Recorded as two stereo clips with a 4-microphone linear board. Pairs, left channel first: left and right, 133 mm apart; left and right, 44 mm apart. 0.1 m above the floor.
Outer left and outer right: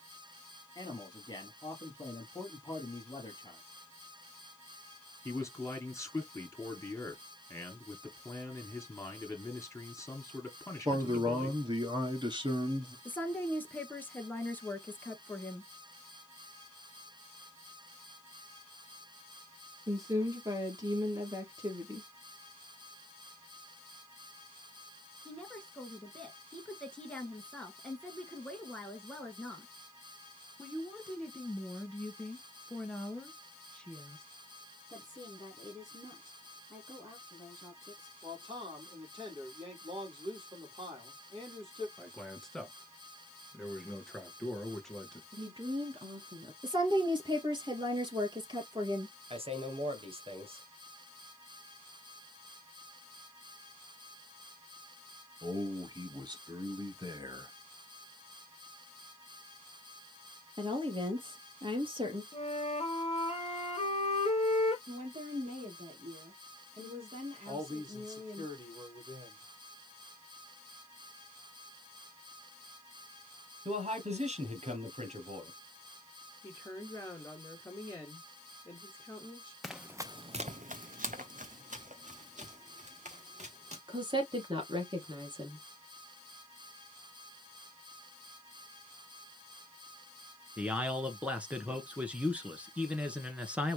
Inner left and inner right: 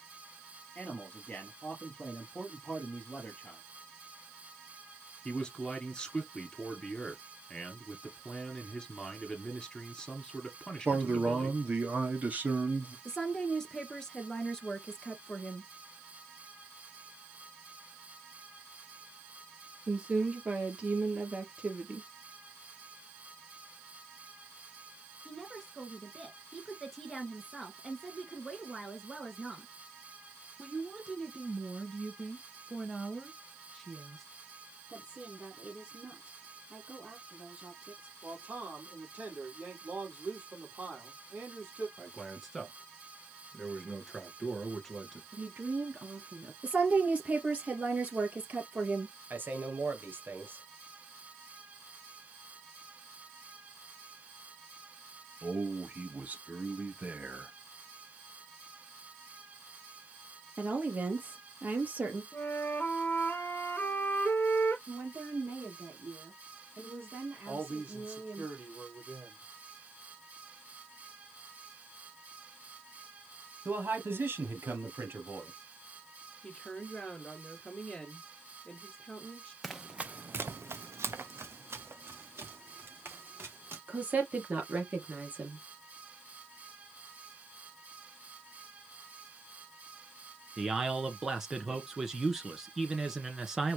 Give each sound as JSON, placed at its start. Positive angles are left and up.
{"t": 0.8, "sound": "a man speaking", "side_deg": 30, "distance_m": 1.9}
{"t": 5.2, "sound": "a man speaking", "side_deg": 20, "distance_m": 2.0}
{"t": 10.8, "sound": "a man speaking", "side_deg": -35, "distance_m": 1.7}
{"t": 13.1, "sound": "a woman speaking", "side_deg": 15, "distance_m": 1.3}
{"t": 19.9, "sound": "a woman speaking", "side_deg": -25, "distance_m": 2.5}
{"t": 25.2, "sound": "a woman speaking", "side_deg": 10, "distance_m": 1.6}
{"t": 30.6, "sound": "a woman speaking", "side_deg": 5, "distance_m": 1.4}
{"t": 34.9, "sound": "a woman speaking", "side_deg": -30, "distance_m": 3.5}
{"t": 38.2, "sound": "a man speaking", "side_deg": -40, "distance_m": 3.5}
{"t": 42.0, "sound": "a man speaking", "side_deg": 5, "distance_m": 1.6}
{"t": 45.3, "sound": "a woman speaking", "side_deg": -35, "distance_m": 1.4}
{"t": 46.6, "sound": "a woman speaking", "side_deg": -35, "distance_m": 2.0}
{"t": 49.3, "sound": "a man speaking", "side_deg": -45, "distance_m": 1.7}
{"t": 55.4, "sound": "a man speaking", "side_deg": -35, "distance_m": 1.4}
{"t": 60.6, "sound": "a woman speaking", "side_deg": -40, "distance_m": 2.5}
{"t": 62.3, "sound": "a flute", "side_deg": 45, "distance_m": 1.7}
{"t": 64.9, "sound": "a woman speaking", "side_deg": -45, "distance_m": 3.0}
{"t": 67.5, "sound": "a man speaking", "side_deg": -30, "distance_m": 3.5}
{"t": 73.7, "sound": "a man speaking", "side_deg": -55, "distance_m": 2.0}
{"t": 76.4, "sound": "a woman speaking", "side_deg": 20, "distance_m": 1.7}
{"t": 79.6, "sound": "running footsteps", "side_deg": 0, "distance_m": 0.7}
{"t": 83.9, "sound": "a woman speaking", "side_deg": -35, "distance_m": 2.5}
{"t": 90.6, "sound": "a man speaking", "side_deg": -10, "distance_m": 1.2}